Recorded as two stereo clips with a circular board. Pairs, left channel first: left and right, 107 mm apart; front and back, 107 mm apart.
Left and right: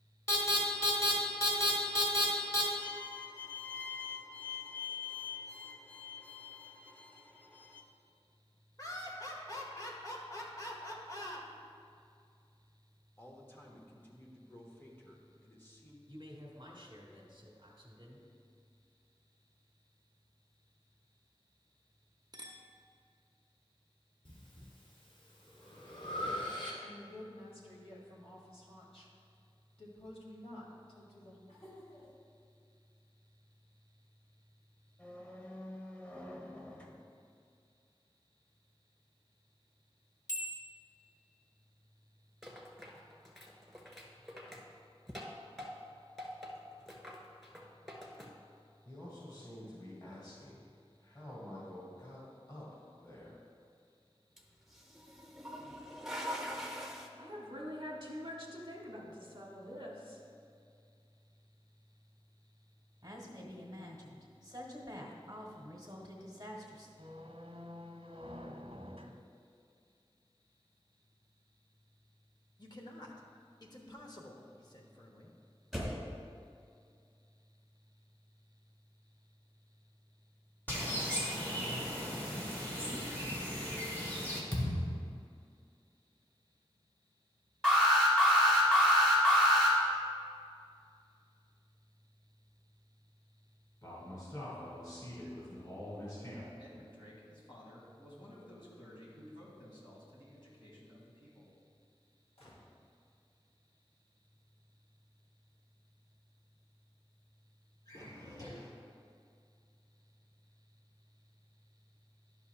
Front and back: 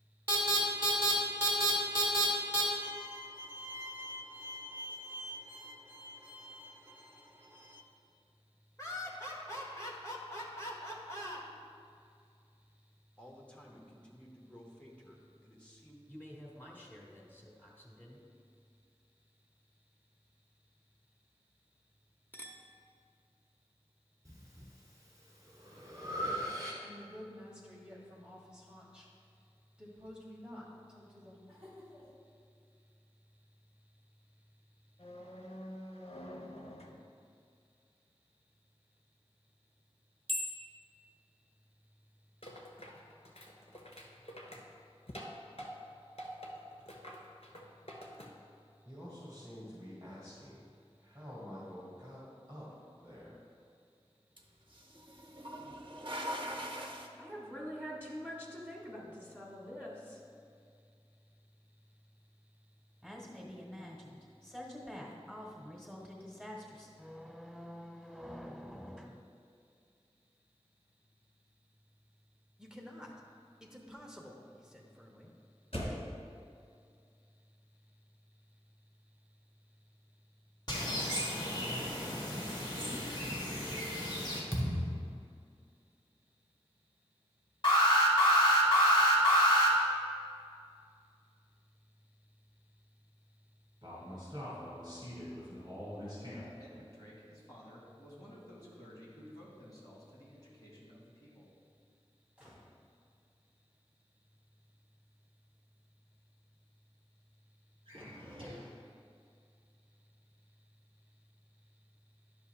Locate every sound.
0.3 s an alarm: 130° left, 2.5 m
2.8 s a violin: 145° left, 0.7 m
8.8 s laughter: 50° left, 1.4 m
13.2 s a man speaking: 60° left, 1.1 m
16.1 s a man speaking: 65° right, 1.2 m
22.3 s a clink: 65° right, 0.8 m
24.2 s breathing: 125° left, 1.5 m
26.8 s a woman speaking: 100° left, 2 m
31.5 s laughter: 110° left, 2.5 m
35.0 s a squeak: 15° left, 0.7 m
40.3 s a bell: 145° left, 1.4 m
42.4 s a rattle: straight ahead, 1.2 m
48.9 s a man speaking: 130° left, 2.5 m
54.4 s a toilet flushing: 175° right, 0.7 m
57.2 s a woman speaking: 115° right, 1.1 m
63.0 s a woman speaking: 85° right, 1.5 m
67.0 s a squeak: 85° right, 1.1 m
72.6 s a man speaking: 100° left, 1.0 m
75.7 s a door slam: straight ahead, 1.7 m
80.7 s a bird: 25° left, 1.6 m
84.5 s a thud: 130° left, 1.6 m
87.6 s an alarm: 5° left, 2.0 m
93.8 s a man speaking: 135° left, 2.5 m
96.6 s a man speaking: 55° left, 2.5 m
102.4 s a gunshot: 100° left, 2.5 m
107.8 s a drawer: 140° left, 2.5 m